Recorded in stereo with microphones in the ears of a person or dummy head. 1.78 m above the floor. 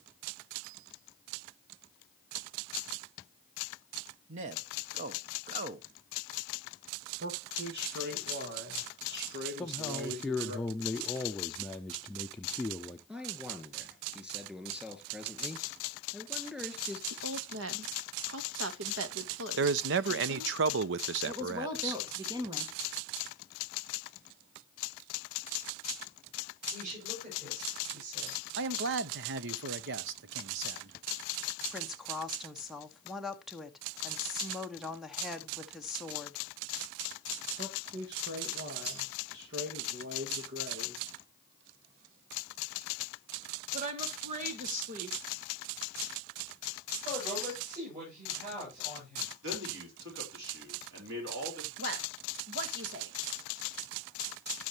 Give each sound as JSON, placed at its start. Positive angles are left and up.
{"t": 4.3, "sound": "a man speaking", "side_deg": -45, "distance_m": 0.9}
{"t": 7.2, "sound": "a man speaking", "side_deg": -60, "distance_m": 3.0}
{"t": 9.6, "sound": "a man speaking", "side_deg": 5, "distance_m": 0.5}
{"t": 13.1, "sound": "a man speaking", "side_deg": -10, "distance_m": 2.0}
{"t": 17.1, "sound": "a woman speaking", "side_deg": -80, "distance_m": 1.3}
{"t": 19.6, "sound": "a man speaking", "side_deg": -70, "distance_m": 0.6}
{"t": 21.3, "sound": "a woman speaking", "side_deg": -20, "distance_m": 1.7}
{"t": 26.7, "sound": "a woman speaking", "side_deg": -50, "distance_m": 8.5}
{"t": 28.6, "sound": "a man speaking", "side_deg": -65, "distance_m": 0.9}
{"t": 31.7, "sound": "a woman speaking", "side_deg": 0, "distance_m": 1.5}
{"t": 37.6, "sound": "a man speaking", "side_deg": -55, "distance_m": 2.0}
{"t": 43.7, "sound": "a woman speaking", "side_deg": -40, "distance_m": 2.0}
{"t": 47.0, "sound": "a man speaking", "side_deg": -55, "distance_m": 9.0}
{"t": 49.4, "sound": "a man speaking", "side_deg": -70, "distance_m": 4.5}
{"t": 51.8, "sound": "a woman speaking", "side_deg": -70, "distance_m": 1.9}